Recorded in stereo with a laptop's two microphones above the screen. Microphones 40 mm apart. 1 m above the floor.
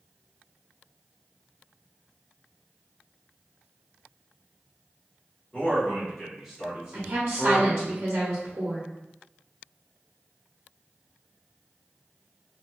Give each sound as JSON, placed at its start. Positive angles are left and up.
{"t": 5.5, "sound": "a man speaking", "side_deg": 30, "distance_m": 1.1}
{"t": 6.9, "sound": "a woman speaking", "side_deg": -55, "distance_m": 0.8}